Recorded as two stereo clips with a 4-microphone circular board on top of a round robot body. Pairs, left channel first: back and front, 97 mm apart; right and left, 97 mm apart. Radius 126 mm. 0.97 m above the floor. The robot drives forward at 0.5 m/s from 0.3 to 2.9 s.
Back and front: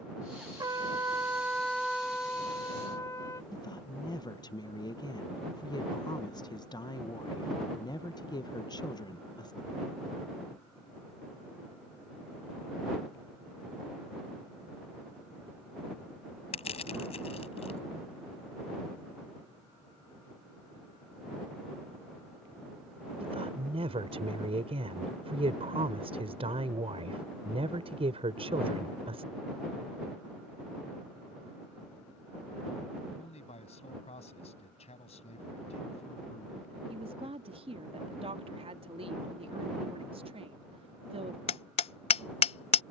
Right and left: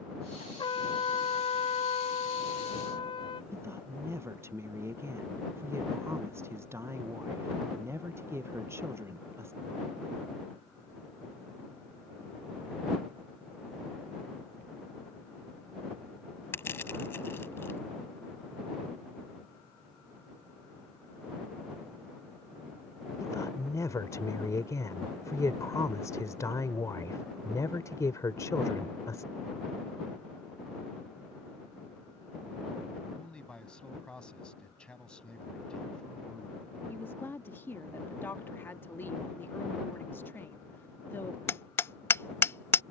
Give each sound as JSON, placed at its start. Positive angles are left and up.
{"t": 0.6, "sound": "a trumpet", "azimuth_deg": -55}
{"t": 3.5, "sound": "a woman speaking", "azimuth_deg": 150}
{"t": 16.5, "sound": "crushing", "azimuth_deg": -155}
{"t": 23.2, "sound": "a woman speaking", "azimuth_deg": -30}
{"t": 33.1, "sound": "a man speaking", "azimuth_deg": -170}
{"t": 36.9, "sound": "a woman speaking", "azimuth_deg": -20}
{"t": 41.5, "sound": "hammering", "azimuth_deg": -155}